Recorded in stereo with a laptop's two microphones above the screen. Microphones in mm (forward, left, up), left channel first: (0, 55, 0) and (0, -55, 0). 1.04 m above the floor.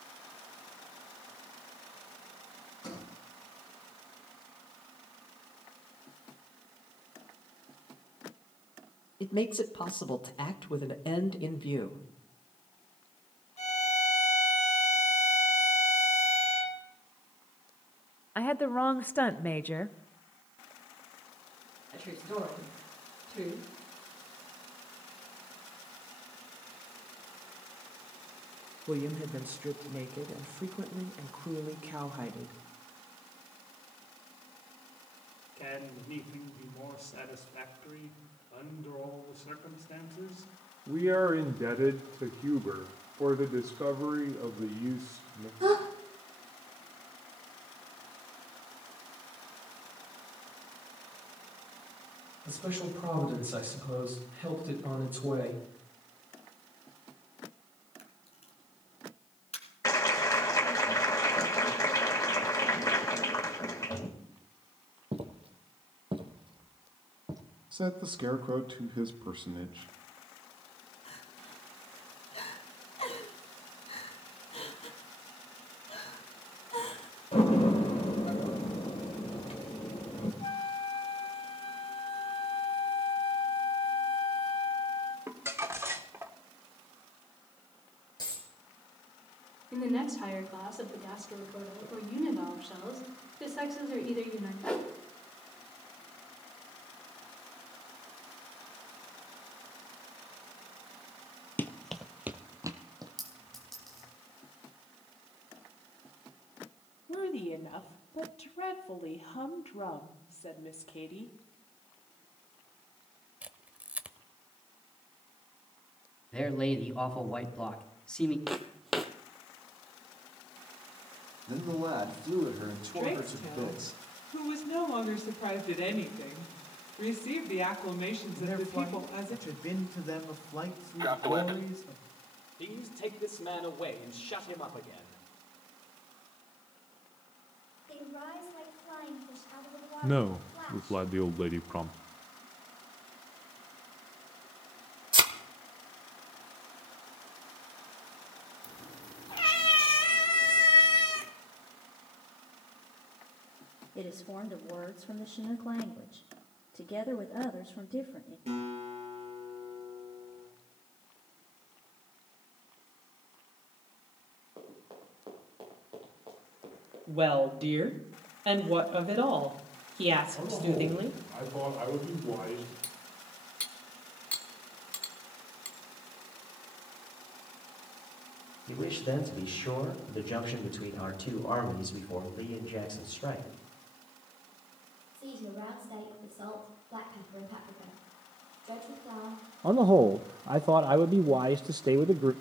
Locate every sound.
2.8 s a sliding door: 40° left (ahead or behind), 9.5 m
9.2 s a man speaking: 45° left (ahead or behind), 1.3 m
13.6 s a violin: 85° left, 4.5 m
18.4 s a woman speaking: 15° left (ahead or behind), 0.9 m
21.9 s a woman speaking: 10° left (ahead or behind), 8.5 m
28.9 s a woman speaking: 15° right (ahead or behind), 1.3 m
35.6 s a woman speaking: 80° left, 4 m
40.9 s a man speaking: 30° right (ahead or behind), 1.5 m
45.6 s a gasp: 65° right (ahead or behind), 3.5 m
52.5 s a man speaking: 15° right (ahead or behind), 5.5 m
58.0 s a camera shutter: 70° left (ahead or behind), 3 m
59.8 s a clap: 30° left (ahead or behind), 3.5 m
65.1 s footsteps: 65° right (ahead or behind), 2 m; by 67.4 s 30° right (ahead or behind), 2.5 m
67.7 s a man speaking: 45° right (ahead or behind), 1.1 m
71.0 s crying: 70° left (ahead or behind), 2 m
77.3 s a door slam: 70° left (ahead or behind), 3.5 m
80.4 s a flute: 60° left (ahead or behind), 1.2 m
85.3 s crumpling: 25° right (ahead or behind), 1.7 m
88.2 s a dropped coin: 40° left (ahead or behind), 5 m
89.7 s a woman speaking: 5° right (ahead or behind), 4 m
94.6 s a whoosh: 10° left (ahead or behind), 2.5 m
101.6 s running footsteps: 20° left (ahead or behind), 1.1 m; by 103.1 s 35° right (ahead or behind), 1.7 m
103.2 s a clink: 5° left (ahead or behind), 4 m
107.1 s a woman speaking: 70° left (ahead or behind), 1.8 m
113.4 s a camera shutter: 10° right (ahead or behind), 0.9 m
116.3 s a man speaking: 10° left (ahead or behind), 3 m
118.5 s footsteps: centre (ahead or behind), 1.8 m
121.5 s a man speaking: 45° right (ahead or behind), 2.5 m
122.9 s a woman speaking: 75° left (ahead or behind), 3 m
128.3 s a man speaking: 30° left (ahead or behind), 1.6 m
131.0 s a man speaking: 35° right (ahead or behind), 1.2 m
132.6 s a man speaking: 60° left (ahead or behind), 3.5 m
137.9 s a woman speaking: 65° left (ahead or behind), 6 m
140.0 s a man speaking: 5° right (ahead or behind), 0.5 m
145.1 s a thud: 45° right (ahead or behind), 1.0 m
148.6 s a cat meowing: 50° left (ahead or behind), 1.3 m
153.9 s a woman speaking: 30° left (ahead or behind), 1.9 m
158.5 s a guitar: 65° right (ahead or behind), 7.5 m
164.6 s running footsteps: 40° right (ahead or behind), 6.5 m; by 167.0 s 50° right (ahead or behind), 7 m
167.1 s a woman speaking: 65° right (ahead or behind), 1.8 m
170.3 s a man speaking: 10° right (ahead or behind), 6.5 m
172.8 s cutlery clinking: 15° left (ahead or behind), 1.3 m
178.7 s a man speaking: 45° left (ahead or behind), 4 m
185.2 s a woman speaking: 45° right (ahead or behind), 6 m
189.6 s a man speaking: 40° right (ahead or behind), 0.6 m